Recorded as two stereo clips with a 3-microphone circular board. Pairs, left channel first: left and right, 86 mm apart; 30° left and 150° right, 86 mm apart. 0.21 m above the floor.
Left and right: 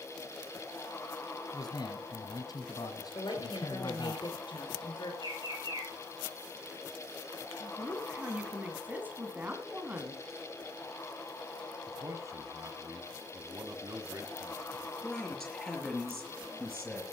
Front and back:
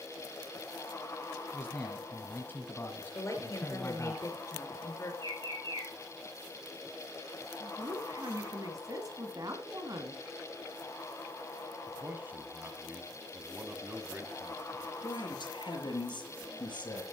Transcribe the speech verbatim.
Yes, ma'am. On the eighteenth of August. The light came from my make this jump. How you can exist without one? The question, I believe, is one of no great power. Good heavens, he said.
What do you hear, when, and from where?
1.5 s a man speaking: 90° left, 1.6 m
3.1 s a woman speaking: 80° left, 3.5 m
5.2 s a bird: 125° right, 5 m
7.6 s a woman speaking: 150° right, 2 m
11.9 s a man speaking: 100° right, 2.0 m
15.0 s a man speaking: 5° left, 4.5 m